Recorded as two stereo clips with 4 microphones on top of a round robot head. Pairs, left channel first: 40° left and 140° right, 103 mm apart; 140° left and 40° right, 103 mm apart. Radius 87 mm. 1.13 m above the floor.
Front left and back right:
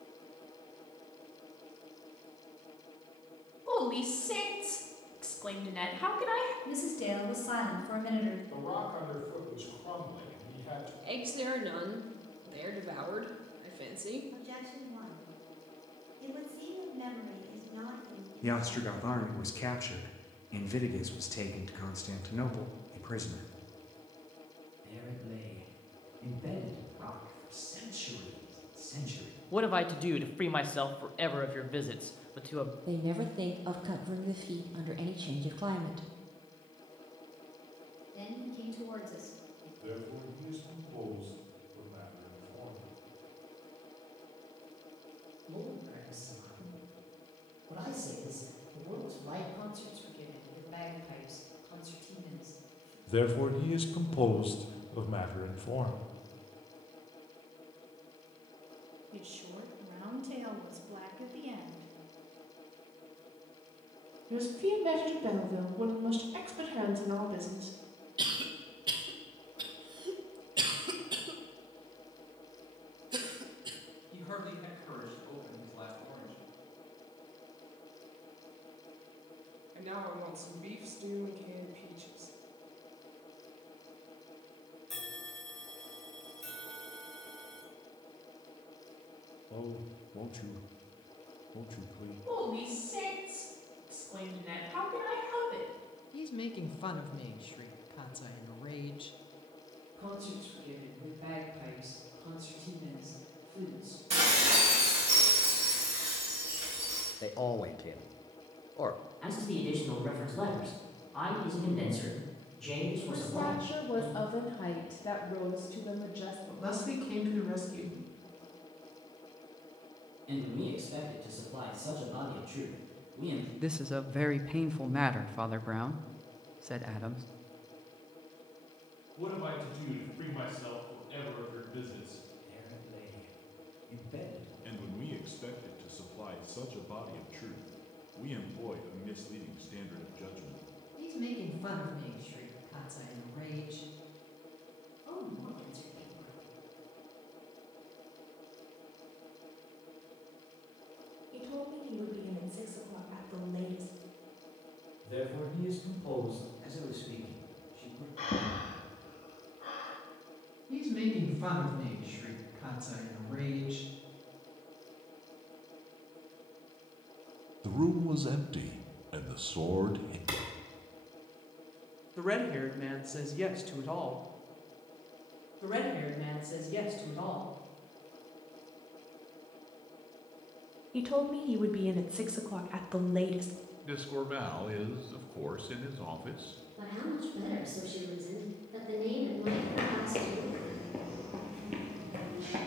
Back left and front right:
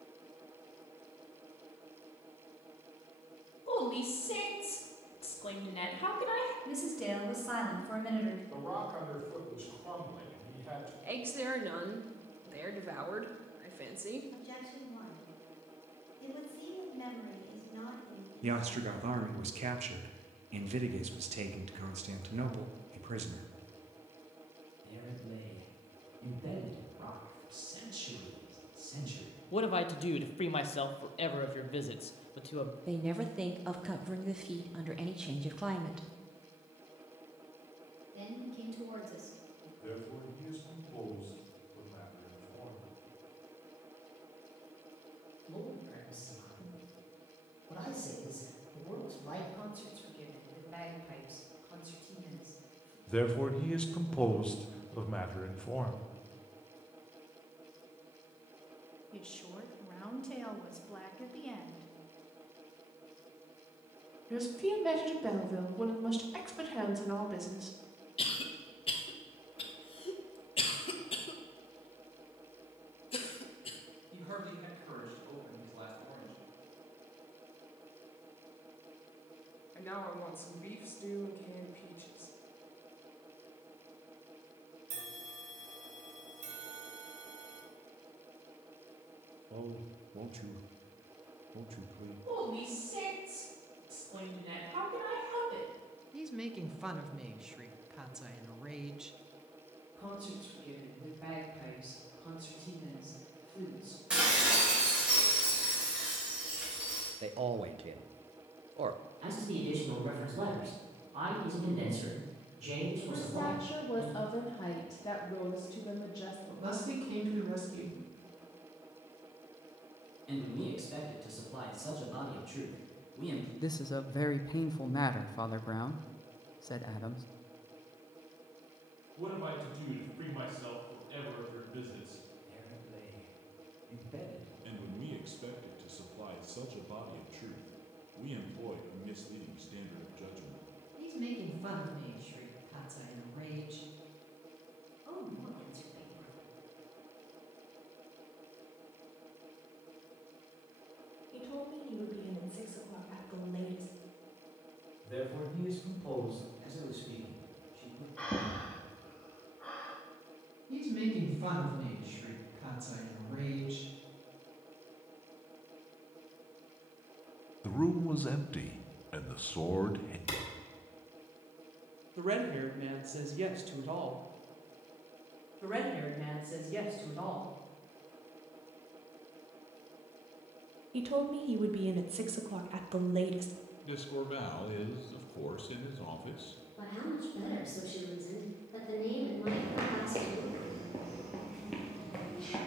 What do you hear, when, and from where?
3.7 s a woman speaking: 120° left, 1.7 m
6.7 s a woman speaking: 50° left, 2.5 m
8.5 s a man speaking: 25° left, 5 m
11.0 s a woman speaking: 105° right, 1.3 m
14.3 s a woman speaking: 170° right, 3 m
18.4 s a man speaking: 25° right, 0.9 m
24.8 s a man speaking: 80° right, 3.5 m
29.5 s a man speaking: 115° left, 0.6 m
32.9 s a woman speaking: 120° right, 0.7 m
38.1 s a woman speaking: 15° right, 3 m
39.8 s a man speaking: 150° right, 3 m
45.5 s a man speaking: 140° right, 4 m
49.5 s a woman speaking: 40° left, 3.5 m
53.1 s a man speaking: 65° left, 1.0 m
59.1 s a woman speaking: 135° right, 1.3 m
64.3 s a woman speaking: 125° right, 1.9 m
68.2 s a cough: 175° left, 1.2 m
74.1 s a man speaking: straight ahead, 3.5 m
79.8 s a woman speaking: 145° right, 1.4 m
84.9 s a bell: 50° right, 1.4 m
89.5 s a man speaking: 5° right, 0.8 m
92.2 s a woman speaking: 65° right, 4.5 m
96.1 s a woman speaking: 45° left, 0.9 m
100.0 s a woman speaking: 115° right, 3 m
104.1 s dishes clattering: 115° right, 3.5 m
107.2 s a man speaking: 15° right, 0.6 m
109.2 s a man speaking: 45° right, 3 m
113.1 s a woman speaking: 85° left, 1.2 m
116.5 s a woman speaking: 50° right, 4.5 m
120.3 s a man speaking: 125° right, 4.5 m
123.6 s a man speaking: 140° left, 0.6 m
129.2 s a man speaking: 5° left, 4.5 m
132.4 s a man speaking: 35° left, 2 m
134.6 s a man speaking: 35° right, 1.1 m
141.0 s a woman speaking: 10° right, 2.5 m
145.1 s a woman speaking: 30° left, 4.5 m
151.3 s a woman speaking: 140° right, 4.5 m
155.0 s a man speaking: 60° left, 3 m
156.6 s a man speaking: 20° right, 2.5 m
158.2 s breathing: 65° left, 0.9 m
160.7 s a woman speaking: 60° right, 2.5 m
167.6 s a man speaking: 145° right, 0.8 m
170.3 s a clap: 170° left, 2.5 m
172.2 s a woman speaking: 45° right, 1.2 m
175.6 s a woman speaking: 40° left, 3.5 m
180.9 s a woman speaking: 60° right, 1.0 m
183.8 s a man speaking: 140° left, 1.1 m
186.8 s a woman speaking: 160° right, 3.5 m
189.5 s footsteps: 30° left, 2.5 m; by 192.6 s 135° right, 2.5 m